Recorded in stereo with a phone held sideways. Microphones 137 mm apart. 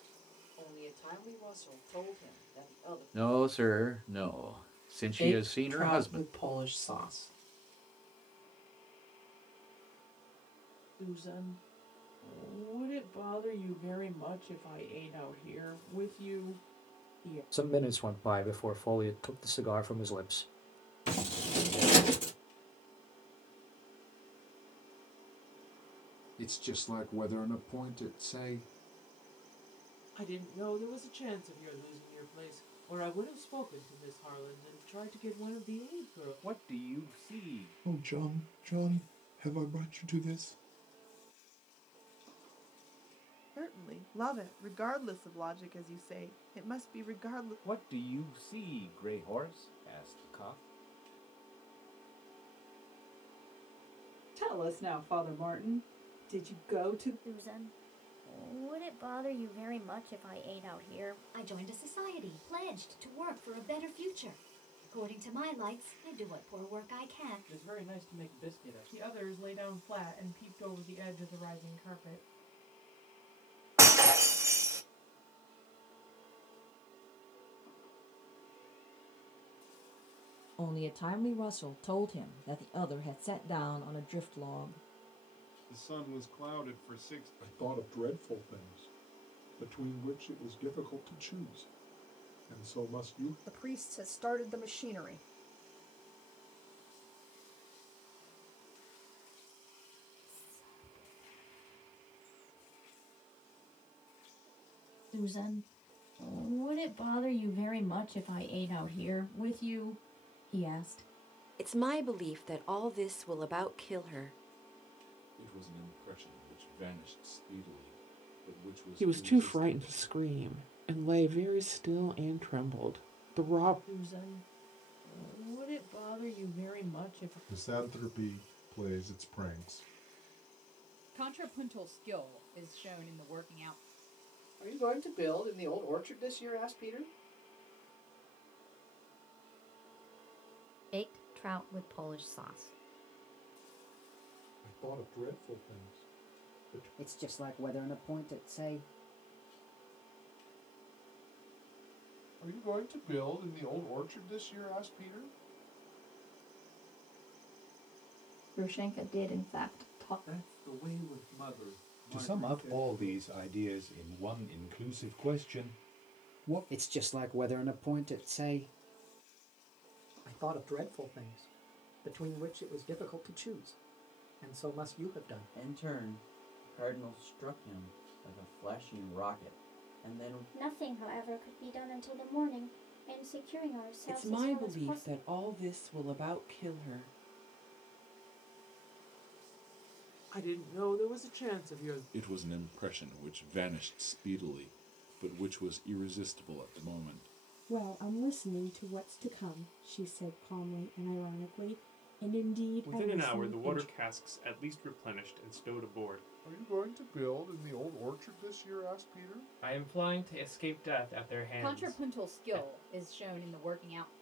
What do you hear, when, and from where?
0.6 s a woman speaking: 75° left (ahead or behind), 2.0 m
3.1 s a man speaking: 5° right (ahead or behind), 0.7 m
5.2 s a woman speaking: 90° left, 2.5 m
11.0 s a woman speaking: 85° left, 1.5 m
17.5 s a man speaking: 25° left (ahead or behind), 0.7 m
21.1 s scissors: 65° left (ahead or behind), 2 m
26.4 s a man speaking: 35° left (ahead or behind), 1.1 m
30.1 s a woman speaking: 60° left (ahead or behind), 1.6 m
36.4 s a man speaking: centre (ahead or behind), 0.6 m
37.9 s a man speaking: 85° right, 0.9 m
43.6 s a woman speaking: 5° right (ahead or behind), 0.6 m
47.6 s a man speaking: 40° left (ahead or behind), 0.6 m
54.4 s a woman speaking: 55° right (ahead or behind), 1.6 m
57.2 s a woman speaking: 15° right (ahead or behind), 0.6 m
61.3 s a woman speaking: 75° right (ahead or behind), 1.3 m
67.5 s a man speaking: 80° left, 1.0 m
68.9 s a woman speaking: 80° left, 2 m
73.8 s breaking glass: 20° right (ahead or behind), 0.5 m
80.6 s a woman speaking: 40° left (ahead or behind), 0.5 m
85.7 s a man speaking: 70° left (ahead or behind), 1.3 m
87.4 s a man speaking: 60° left (ahead or behind), 2 m
93.5 s a woman speaking: 5° left (ahead or behind), 0.7 m
100.2 s whispering: 70° left (ahead or behind), 2.5 m
105.1 s a woman speaking: 80° left, 2.5 m
111.6 s a woman speaking: centre (ahead or behind), 0.6 m
115.4 s a man speaking: 40° right (ahead or behind), 1.2 m
119.0 s a woman speaking: 60° right (ahead or behind), 0.6 m
123.9 s a woman speaking: 70° left (ahead or behind), 0.9 m
127.5 s a man speaking: 50° left (ahead or behind), 1.3 m
131.2 s a woman speaking: 65° right (ahead or behind), 0.7 m
134.6 s a man speaking: 85° left, 1.9 m
140.9 s a woman speaking: 10° right (ahead or behind), 0.6 m
144.6 s a man speaking: 75° left (ahead or behind), 1.6 m
147.0 s a man speaking: 40° left (ahead or behind), 0.7 m
152.4 s a man speaking: 75° left (ahead or behind), 2.5 m
158.6 s a woman speaking: 90° left, 1.4 m
160.3 s a man speaking: 80° left, 2 m
162.1 s a man speaking: 70° right (ahead or behind), 0.9 m
166.7 s a man speaking: 50° right (ahead or behind), 0.6 m
170.2 s a man speaking: 20° right (ahead or behind), 1.1 m
175.6 s a man speaking: 50° left (ahead or behind), 1.1 m
180.5 s a woman speaking: 80° left, 2.0 m
184.1 s a woman speaking: 50° right (ahead or behind), 0.7 m
190.3 s a woman speaking: 20° left (ahead or behind), 0.9 m
192.1 s a man speaking: 70° right (ahead or behind), 0.6 m
197.7 s a woman speaking: 55° left (ahead or behind), 2 m
202.8 s a man speaking: 70° right (ahead or behind), 0.9 m
206.4 s a man speaking: 25° right (ahead or behind), 0.6 m
209.6 s a man speaking: 80° left, 2 m
211.6 s a woman speaking: 60° right (ahead or behind), 1.4 m